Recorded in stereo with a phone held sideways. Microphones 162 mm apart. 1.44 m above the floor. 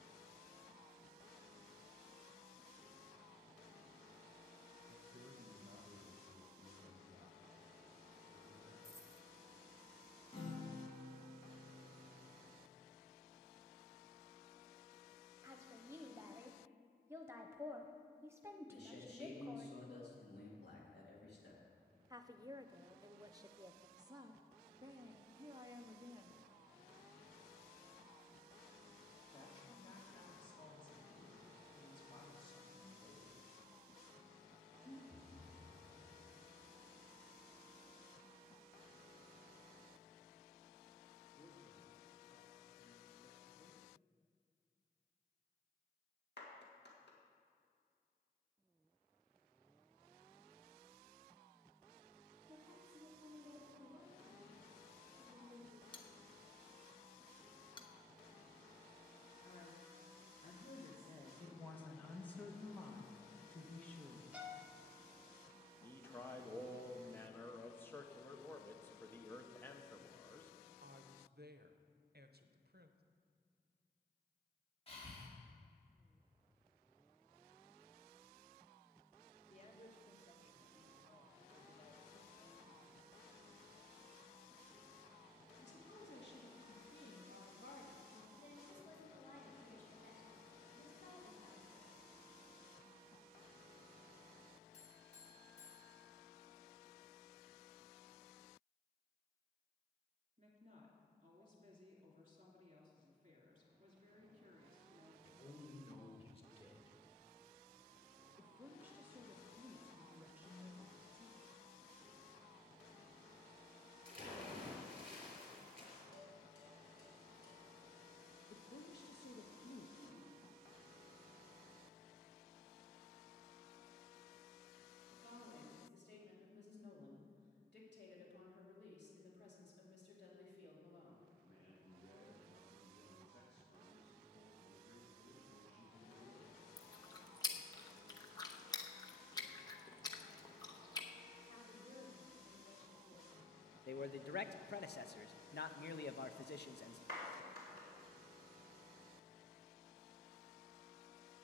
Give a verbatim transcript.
As for you, Larry, you'll die poor. You spend too much in Bitcoin. Sawdust and laying black at every step. Half a year ago, they worshipped the eclipse sun. Then, here I am again. That cannot have its faults and means why something it was an uncertain mind, to be sure. He tried all manner of circular orbits for the Earth and for Mars. I was there, answered the prince. The average perception I suppose I should be on guard. Then this wasn't the line of future measure. This problem has McNutt, always busy over somebody else's affairs, was very curious to know. Only know he's dead. It furnished a sort of clue to the direction they wanted to see. It furnished a sort of clue. The following is the statement of Missus Nolan, dictated upon her release in the presence of Mister Dudley Field Malone. They were the direct predecessors, not merely of our physicians and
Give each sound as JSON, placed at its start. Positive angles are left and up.
{"t": 4.9, "sound": "a man speaking", "side_deg": -65, "distance_m": 1.0}
{"t": 8.8, "sound": "a dropped coin", "side_deg": -20, "distance_m": 0.7}
{"t": 10.3, "sound": "a guitar", "side_deg": 30, "distance_m": 1.9}
{"t": 15.4, "sound": "a woman speaking", "side_deg": -15, "distance_m": 0.8}
{"t": 18.7, "sound": "a man speaking", "side_deg": 75, "distance_m": 2.5}
{"t": 22.1, "sound": "a woman speaking", "side_deg": -20, "distance_m": 0.6}
{"t": 24.0, "sound": "a woman speaking", "side_deg": -20, "distance_m": 0.6}
{"t": 29.3, "sound": "a woman speaking", "side_deg": 30, "distance_m": 2.5}
{"t": 35.1, "sound": "a thud", "side_deg": 30, "distance_m": 2.0}
{"t": 41.4, "sound": "a man speaking", "side_deg": 65, "distance_m": 1.6}
{"t": 46.4, "sound": "a clap", "side_deg": 85, "distance_m": 1.8}
{"t": 52.5, "sound": "a woman speaking", "side_deg": 5, "distance_m": 3.0}
{"t": 55.9, "sound": "a bell", "side_deg": 30, "distance_m": 0.8}
{"t": 59.4, "sound": "a woman speaking", "side_deg": 35, "distance_m": 1.4}
{"t": 61.4, "sound": "a woman speaking", "side_deg": 10, "distance_m": 1.1}
{"t": 64.3, "sound": "a violin", "side_deg": -10, "distance_m": 1.1}
{"t": 65.8, "sound": "a man speaking", "side_deg": 10, "distance_m": 1.1}
{"t": 70.8, "sound": "a woman speaking", "side_deg": -65, "distance_m": 0.8}
{"t": 74.9, "sound": "breathing", "side_deg": 35, "distance_m": 2.0}
{"t": 79.5, "sound": "a man speaking", "side_deg": 40, "distance_m": 1.4}
{"t": 85.6, "sound": "a woman speaking", "side_deg": 85, "distance_m": 2.5}
{"t": 88.3, "sound": "a woman speaking", "side_deg": 45, "distance_m": 3.5}
{"t": 94.7, "sound": "a buzzer", "side_deg": 75, "distance_m": 2.5}
{"t": 100.4, "sound": "a woman speaking", "side_deg": -40, "distance_m": 3.0}
{"t": 105.2, "sound": "a man speaking", "side_deg": 35, "distance_m": 1.6}
{"t": 108.4, "sound": "a woman speaking", "side_deg": -10, "distance_m": 0.9}
{"t": 114.0, "sound": "a splash", "side_deg": -35, "distance_m": 3.5}
{"t": 116.1, "sound": "dishes clattering", "side_deg": 25, "distance_m": 3.5}
{"t": 118.5, "sound": "a woman speaking", "side_deg": 70, "distance_m": 0.8}
{"t": 120.0, "sound": "a whoosh", "side_deg": 85, "distance_m": 2.5}
{"t": 125.1, "sound": "a woman speaking", "side_deg": 85, "distance_m": 2.5}
{"t": 131.4, "sound": "a man speaking", "side_deg": 80, "distance_m": 1.5}
{"t": 136.8, "sound": "chewing", "side_deg": 20, "distance_m": 0.8}
{"t": 141.5, "sound": "a woman speaking", "side_deg": 40, "distance_m": 1.7}
{"t": 143.9, "sound": "a man speaking", "side_deg": 75, "distance_m": 0.6}
{"t": 147.1, "sound": "a clap", "side_deg": 70, "distance_m": 4.0}